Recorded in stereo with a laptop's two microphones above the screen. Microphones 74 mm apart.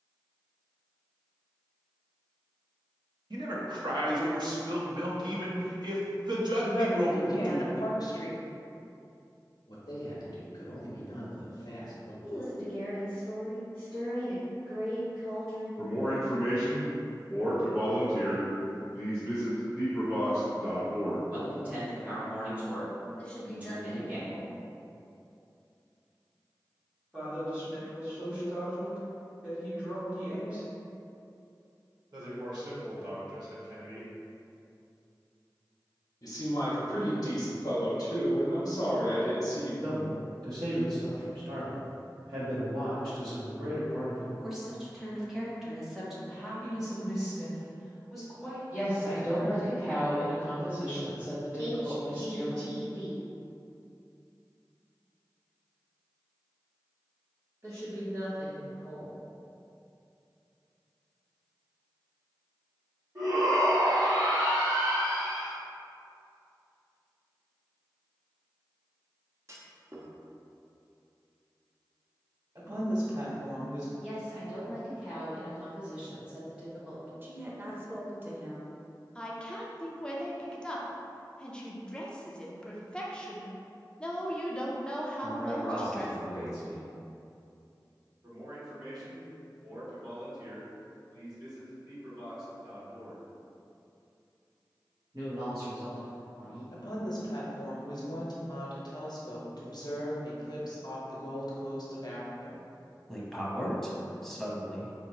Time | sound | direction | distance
3.3 | a man speaking | 75° right (ahead or behind) | 0.8 m
6.7 | a woman speaking | 60° left (ahead or behind) | 0.6 m
9.7 | a man speaking | 60° left (ahead or behind) | 0.8 m
12.2 | a woman speaking | 50° right (ahead or behind) | 1.7 m
15.8 | a man speaking | 35° right (ahead or behind) | 0.8 m
21.3 | a man speaking | 20° right (ahead or behind) | 1.3 m
23.2 | a woman speaking | 15° left (ahead or behind) | 0.7 m
27.1 | a woman speaking | 15° right (ahead or behind) | 1.7 m
32.1 | a man speaking | 60° right (ahead or behind) | 1.3 m
36.2 | a man speaking | 50° left (ahead or behind) | 0.8 m
39.8 | a man speaking | 70° right (ahead or behind) | 0.8 m
44.4 | a woman speaking | 5° right (ahead or behind) | 0.8 m
46.3 | a woman speaking | centre (ahead or behind) | 1.3 m
48.7 | a woman speaking | 20° right (ahead or behind) | 1.9 m
51.6 | a woman speaking | 50° right (ahead or behind) | 1.3 m
57.6 | a woman speaking | 40° right (ahead or behind) | 1.4 m
63.1 | a shout | 55° right (ahead or behind) | 1.9 m
69.5 | a clunk | 40° right (ahead or behind) | 0.6 m
72.5 | a woman speaking | 60° right (ahead or behind) | 1.4 m
74.0 | a woman speaking | 15° right (ahead or behind) | 1.1 m
77.2 | a woman speaking | 30° right (ahead or behind) | 0.8 m
79.2 | a woman speaking | 10° left (ahead or behind) | 0.5 m
85.2 | a man speaking | 5° left (ahead or behind) | 0.9 m
88.2 | a man speaking | 65° right (ahead or behind) | 1.5 m
95.1 | a man speaking | 45° right (ahead or behind) | 1.0 m
96.7 | a woman speaking | 65° left (ahead or behind) | 0.9 m
103.1 | a man speaking | centre (ahead or behind) | 0.7 m